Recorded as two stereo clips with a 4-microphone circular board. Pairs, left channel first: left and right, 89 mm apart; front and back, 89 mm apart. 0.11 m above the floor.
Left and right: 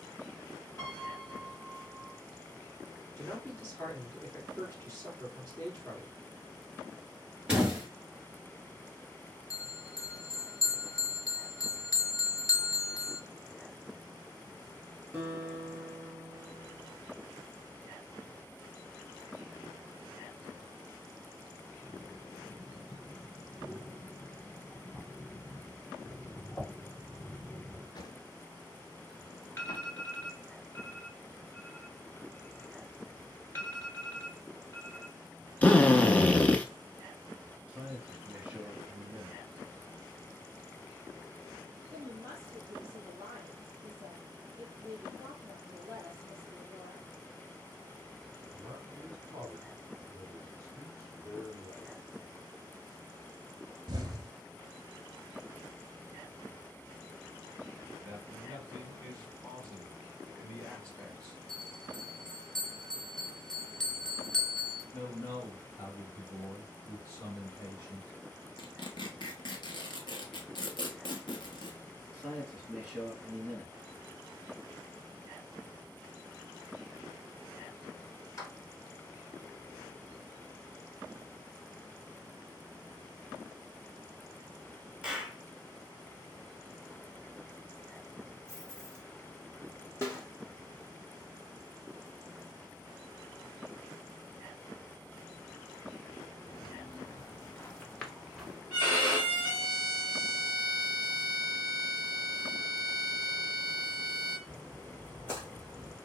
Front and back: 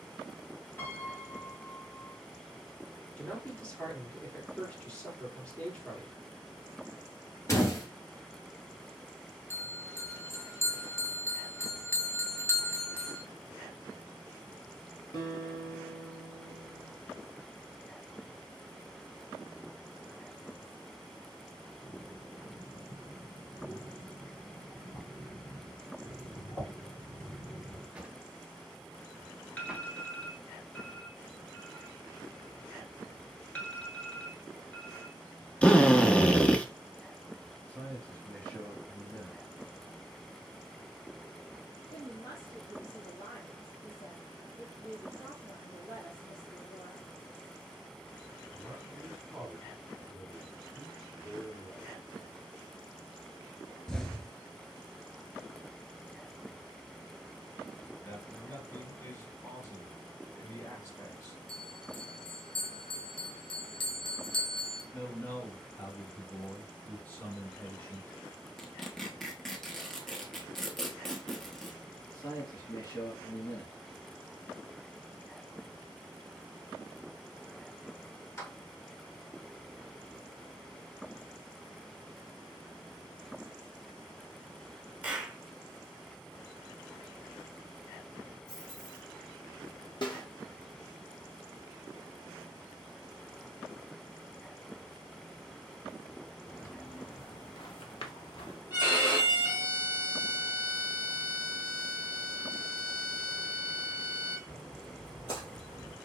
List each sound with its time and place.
0.8 s a piano: 50° left, 2.0 m
3.2 s a man speaking: 65° left, 1.6 m
7.5 s a door slam: 15° right, 1.2 m
9.5 s a bell: 55° left, 0.6 m
15.1 s a guitar: 10° right, 1.6 m
21.8 s breathing: 40° left, 1.7 m
27.9 s a drawer: 105° left, 0.6 m
29.6 s an alarm: 55° left, 1.2 m
35.6 s a drill: 55° left, 0.5 m
37.7 s a man speaking: 45° right, 1.1 m
41.9 s a woman speaking: 20° left, 3 m
48.5 s a man speaking: 90° right, 1.1 m
53.9 s an explosion: 85° right, 0.5 m
58.0 s a man speaking: 20° left, 2 m
61.5 s a bell: 10° left, 0.8 m
64.9 s a man speaking: 55° left, 2 m
68.6 s tearing paper: 85° left, 0.8 m
72.1 s a man speaking: straight ahead, 3 m
78.4 s a clap: 50° left, 1.4 m
85.0 s a clap: 150° right, 0.9 m
88.5 s keys jangling: 25° left, 2.5 m
90.0 s a snare drum: 30° left, 1.1 m
96.5 s footsteps: 60° left, 1.1 m; by 98.6 s 5° right, 1.1 m
98.7 s a violin: 10° left, 3 m
104.5 s a splash: 20° left, 2.5 m